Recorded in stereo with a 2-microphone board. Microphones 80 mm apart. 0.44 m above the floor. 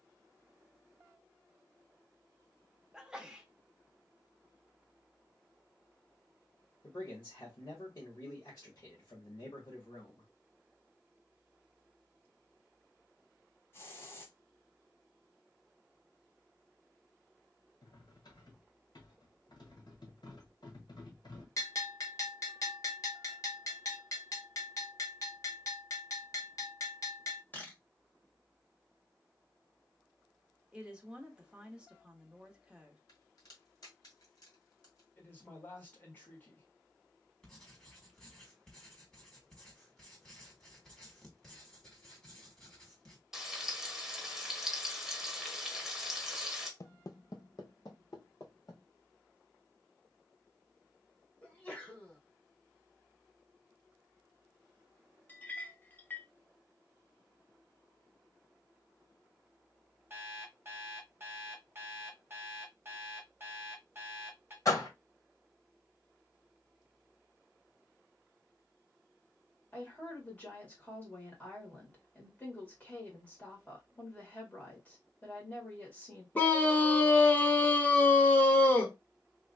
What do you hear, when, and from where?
2.9 s a sneeze: 10° right (ahead or behind), 0.8 m
6.8 s a man speaking: 45° left (ahead or behind), 1.3 m
13.7 s a hiss: 30° left (ahead or behind), 0.9 m
17.8 s cutlery clinking: 60° left (ahead or behind), 1.4 m
21.6 s a bell: 45° left (ahead or behind), 0.9 m
27.5 s a camera shutter: 25° left (ahead or behind), 1.4 m
30.7 s a woman speaking: 10° right (ahead or behind), 0.9 m
33.1 s a crack: 55° left (ahead or behind), 1.7 m
35.2 s a man speaking: 25° left (ahead or behind), 1.5 m
37.4 s writing: 10° left (ahead or behind), 1.3 m
43.3 s frying: 5° right (ahead or behind), 1.0 m
46.8 s footsteps: 45° left (ahead or behind), 0.5 m; by 48.8 s 50° left (ahead or behind), 2 m
51.4 s a sneeze: 15° left (ahead or behind), 1.7 m
55.3 s a clink: 20° left (ahead or behind), 0.7 m
60.1 s an alarm clock: 25° right (ahead or behind), 1.1 m
64.7 s a door slam: 40° left (ahead or behind), 2.5 m
69.7 s a woman speaking: 20° left (ahead or behind), 1.9 m
76.3 s a scream: 25° left (ahead or behind), 0.9 m